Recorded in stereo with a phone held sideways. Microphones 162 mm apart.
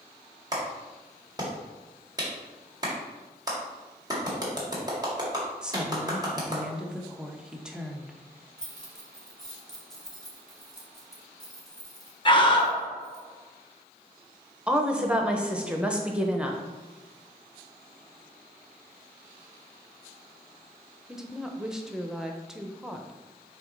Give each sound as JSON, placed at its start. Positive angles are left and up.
{"t": 0.5, "sound": "a clap", "side_deg": -25, "distance_m": 1.9}
{"t": 5.6, "sound": "a woman speaking", "side_deg": -5, "distance_m": 0.9}
{"t": 8.6, "sound": "keys jangling", "side_deg": 5, "distance_m": 1.5}
{"t": 12.2, "sound": "a scream", "side_deg": 30, "distance_m": 0.9}
{"t": 14.7, "sound": "a woman speaking", "side_deg": -5, "distance_m": 0.8}
{"t": 21.1, "sound": "a woman speaking", "side_deg": -5, "distance_m": 0.6}